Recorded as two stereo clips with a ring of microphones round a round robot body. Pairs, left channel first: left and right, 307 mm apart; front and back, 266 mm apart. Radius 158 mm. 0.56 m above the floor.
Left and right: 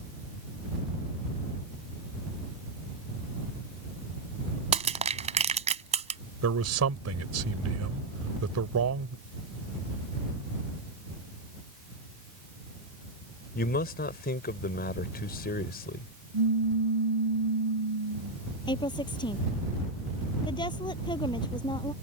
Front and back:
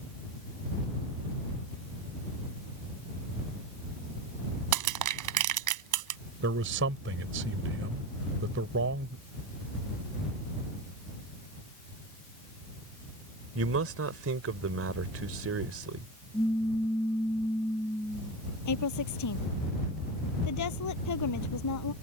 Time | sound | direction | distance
4.7 | crushing | 160° right | ?
6.4 | a man speaking | 130° right | ?
13.6 | a man speaking | 150° left | ?
16.3 | a pop | 85° right | ?
18.7 | a woman speaking | 15° left | ?